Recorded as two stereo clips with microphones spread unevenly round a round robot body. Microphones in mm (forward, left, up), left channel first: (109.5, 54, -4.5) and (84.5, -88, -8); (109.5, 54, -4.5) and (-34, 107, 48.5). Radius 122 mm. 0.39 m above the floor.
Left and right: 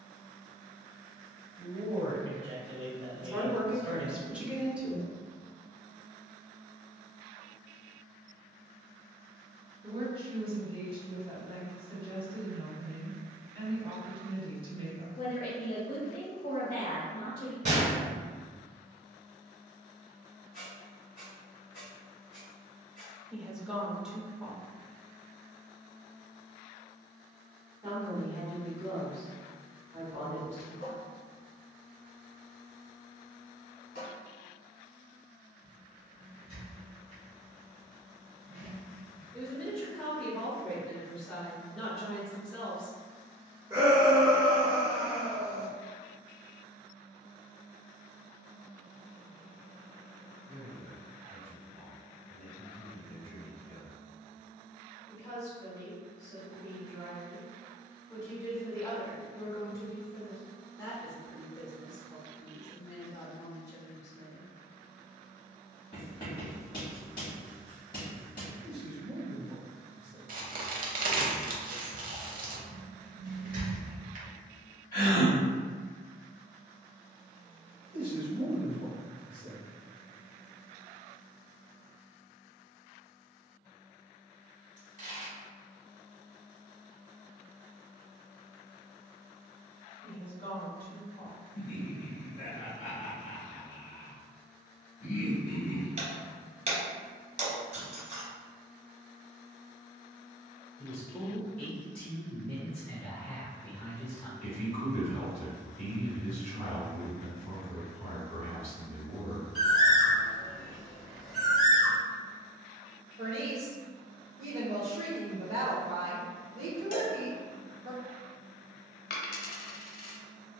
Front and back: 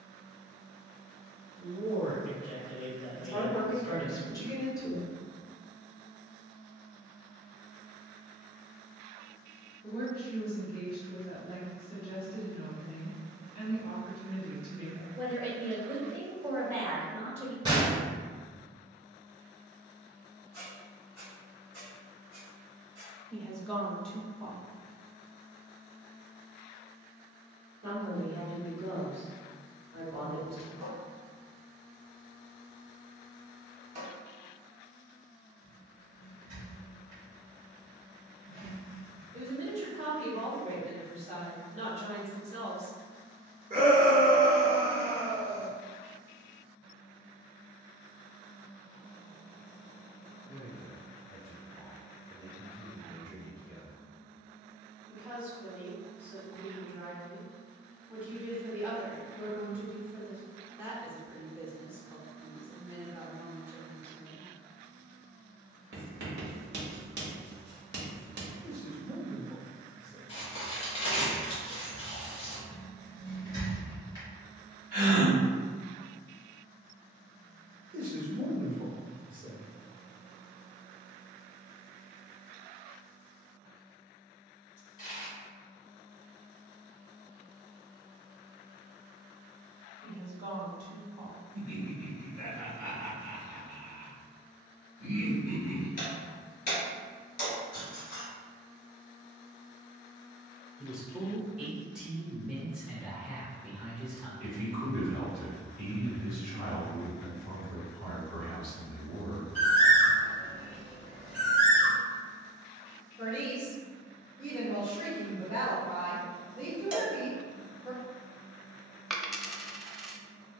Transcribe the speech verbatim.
or ejaculate that It's hard may work in start Paris. Once you get into it. The work she was engaged with at length suggested an opening and the opportunity to make art. Whether it be a good thing or a bad, not to be... He has gone too far. Not when he handed me gloves. I thought it was too far. It was a miniature copy of all the great men at Versailles, not giants themselves. Guinevere answered Paul, and they continued their journey together. Because, Quilly, said the Queen dryly, what you did for the other, you're going to do for the... That is a pretty business, quoth Guise, as the man got a momentary turn. This is wonderful, he said. This is wonderful, he said. He has gone too far. He was full eighteen minutes and a half behind his time. If he could have helped it, he and his child would have been farther apart perhaps than they were. Bernice, even while shrieking the battle cry, leave to her feet. Her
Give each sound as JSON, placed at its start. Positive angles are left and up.
{"t": 1.6, "sound": "a man speaking", "azimuth_deg": -65, "distance_m": 1.8}
{"t": 3.2, "sound": "a woman speaking", "azimuth_deg": -25, "distance_m": 1.0}
{"t": 9.8, "sound": "a woman speaking", "azimuth_deg": -60, "distance_m": 1.9}
{"t": 15.2, "sound": "a woman speaking", "azimuth_deg": 110, "distance_m": 1.2}
{"t": 17.6, "sound": "a gunshot", "azimuth_deg": -125, "distance_m": 1.0}
{"t": 20.5, "sound": "a squeak", "azimuth_deg": -170, "distance_m": 1.8}
{"t": 23.3, "sound": "a woman speaking", "azimuth_deg": -25, "distance_m": 0.8}
{"t": 27.8, "sound": "a woman speaking", "azimuth_deg": -175, "distance_m": 2.0}
{"t": 30.8, "sound": "a cupboard door", "azimuth_deg": 110, "distance_m": 1.5}
{"t": 35.6, "sound": "a squeak", "azimuth_deg": -150, "distance_m": 1.3}
{"t": 39.3, "sound": "a woman speaking", "azimuth_deg": 160, "distance_m": 0.8}
{"t": 43.7, "sound": "a shout", "azimuth_deg": -150, "distance_m": 0.8}
{"t": 50.5, "sound": "a man speaking", "azimuth_deg": -120, "distance_m": 1.5}
{"t": 55.1, "sound": "a woman speaking", "azimuth_deg": 50, "distance_m": 1.3}
{"t": 60.8, "sound": "a woman speaking", "azimuth_deg": 60, "distance_m": 0.8}
{"t": 65.9, "sound": "writing", "azimuth_deg": 150, "distance_m": 0.9}
{"t": 68.6, "sound": "a man speaking", "azimuth_deg": -115, "distance_m": 1.0}
{"t": 70.3, "sound": "a crack", "azimuth_deg": -80, "distance_m": 0.7}
{"t": 72.7, "sound": "a squeak", "azimuth_deg": -120, "distance_m": 0.7}
{"t": 74.9, "sound": "a gasp", "azimuth_deg": 140, "distance_m": 1.4}
{"t": 77.9, "sound": "a man speaking", "azimuth_deg": 125, "distance_m": 1.3}
{"t": 84.8, "sound": "a dropped coin", "azimuth_deg": -85, "distance_m": 1.7}
{"t": 90.0, "sound": "a woman speaking", "azimuth_deg": 155, "distance_m": 1.6}
{"t": 91.5, "sound": "laughter", "azimuth_deg": 115, "distance_m": 1.1}
{"t": 96.0, "sound": "breaking glass", "azimuth_deg": -65, "distance_m": 1.5}
{"t": 100.8, "sound": "a man speaking", "azimuth_deg": 15, "distance_m": 1.1}
{"t": 104.4, "sound": "a man speaking", "azimuth_deg": -165, "distance_m": 1.8}
{"t": 109.5, "sound": "a bird", "azimuth_deg": -15, "distance_m": 1.4}
{"t": 113.2, "sound": "a woman speaking", "azimuth_deg": -105, "distance_m": 1.0}
{"t": 116.9, "sound": "a cowbell", "azimuth_deg": 80, "distance_m": 0.6}
{"t": 119.1, "sound": "a dropped coin", "azimuth_deg": 70, "distance_m": 0.5}